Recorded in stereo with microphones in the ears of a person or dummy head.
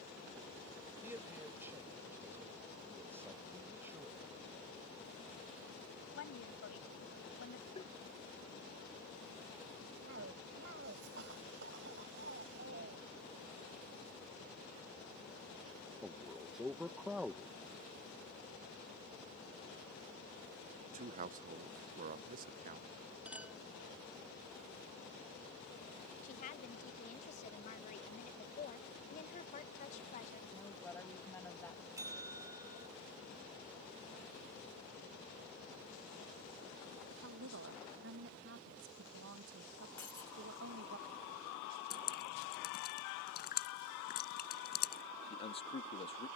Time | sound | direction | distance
1.0 | a man speaking | 10° right (ahead or behind) | ?
6.1 | a woman speaking | 70° left (ahead or behind) | ?
7.8 | tapping | 25° left (ahead or behind) | ?
10.0 | a cough | 60° right (ahead or behind) | ?
16.0 | a man speaking | centre (ahead or behind) | ?
20.9 | a man speaking | 45° right (ahead or behind) | ?
23.2 | a clink | 5° right (ahead or behind) | ?
26.2 | a woman speaking | 45° left (ahead or behind) | ?
30.5 | a woman speaking | 15° left (ahead or behind) | ?
32.0 | a bell | 15° right (ahead or behind) | ?
37.1 | a woman speaking | 75° right (ahead or behind) | ?
40.0 | breaking glass | 15° left (ahead or behind) | ?
41.9 | dripping | 50° left (ahead or behind) | ?
45.3 | a man speaking | 30° left (ahead or behind) | ?